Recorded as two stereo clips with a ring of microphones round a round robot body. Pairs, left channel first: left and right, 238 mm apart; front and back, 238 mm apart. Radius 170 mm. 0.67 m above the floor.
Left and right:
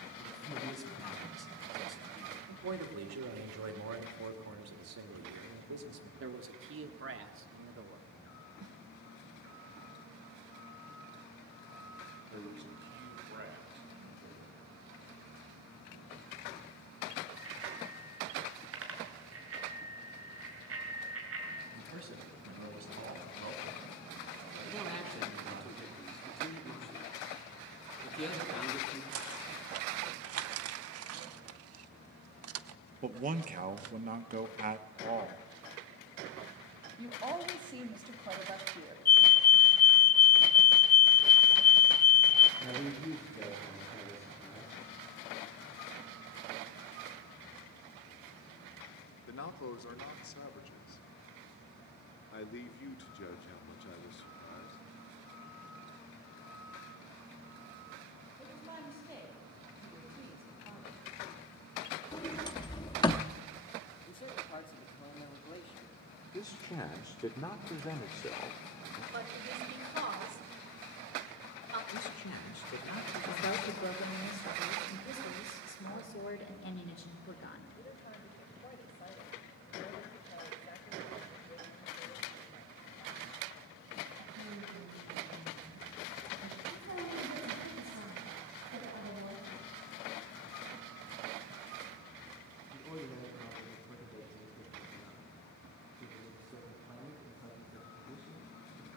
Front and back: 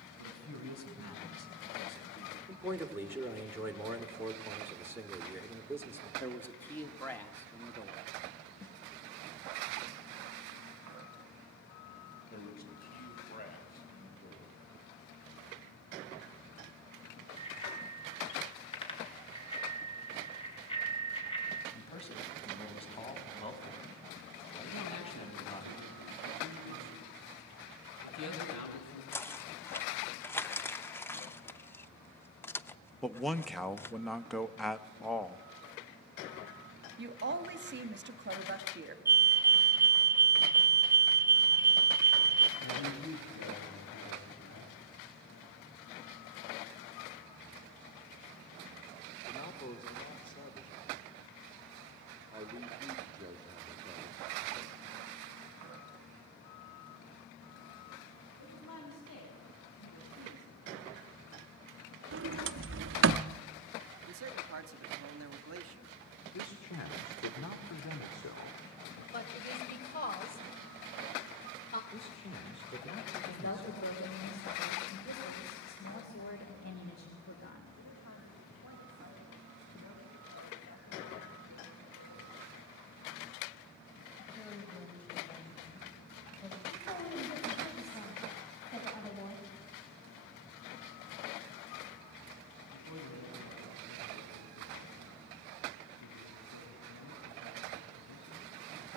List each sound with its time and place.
0.2 s a man speaking: straight ahead, 6 m
2.5 s a man speaking: 100° right, 1.9 m
6.2 s a man speaking: 80° right, 2 m
8.6 s a snare drum: 80° right, 4 m
12.3 s a man speaking: 50° right, 4.5 m
17.4 s a bicycle bell: 70° right, 6.5 m
21.7 s a man speaking: 65° right, 5 m
24.7 s a man speaking: straight ahead, 7 m
29.1 s knocking: 80° right, 0.9 m
33.0 s a man speaking: 90° right, 0.8 m
37.0 s a woman speaking: 160° right, 1.2 m
39.0 s a fire alarm: 105° left, 1.8 m
42.6 s a man speaking: 15° right, 8 m
49.2 s a man speaking: 75° left, 1.6 m
52.3 s a man speaking: 110° left, 1.2 m
58.4 s a woman speaking: 10° right, 5 m
62.1 s a sliding door: 160° left, 0.6 m
64.1 s a man speaking: 160° left, 1.0 m
66.3 s a man speaking: 15° left, 1.6 m
69.1 s a woman speaking: 50° right, 3 m
71.9 s a man speaking: 75° left, 1.9 m
73.3 s a woman speaking: 50° left, 3 m
77.8 s a woman speaking: 30° left, 3.5 m
84.2 s a woman speaking: 85° right, 3.5 m
86.7 s a woman speaking: 65° right, 5 m
92.7 s a man speaking: 10° right, 6.5 m